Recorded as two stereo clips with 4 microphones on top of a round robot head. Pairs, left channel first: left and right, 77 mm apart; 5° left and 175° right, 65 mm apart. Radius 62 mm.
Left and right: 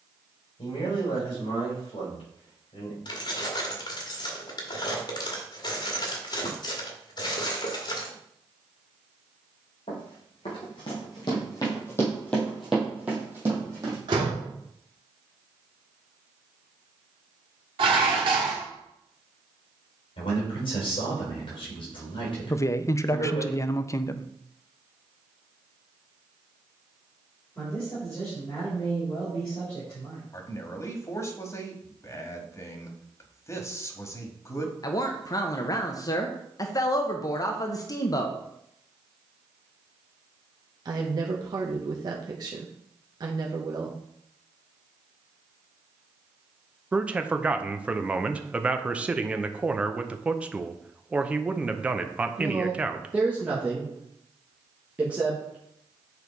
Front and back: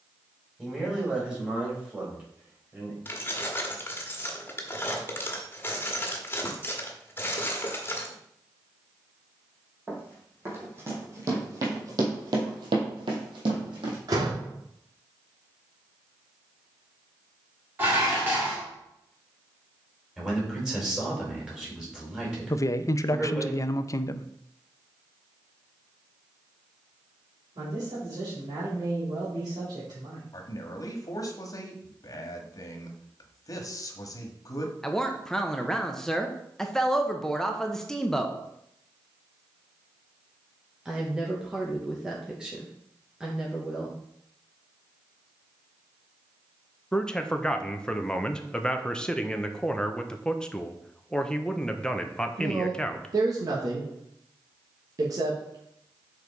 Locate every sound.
0.6 s a man speaking: 105° left, 4 m; by 3.0 s 125° left, 4 m
3.0 s keys jangling: 65° left, 1.5 m
9.9 s running footsteps: 120° left, 3.5 m; by 14.0 s 145° right, 2.5 m
14.1 s a door slam: 130° right, 1.3 m
17.8 s dishes clattering: 110° right, 1.9 m
20.2 s a man speaking: 105° left, 4.5 m
22.5 s a man speaking: 40° left, 0.5 m
27.6 s a man speaking: 160° left, 3.5 m
30.3 s a man speaking: 35° left, 1.4 m
34.8 s a man speaking: 85° left, 0.8 m
40.9 s a woman speaking: 100° right, 0.9 m
46.9 s a man speaking: 45° right, 0.6 m
52.4 s a man speaking: 160° right, 1.3 m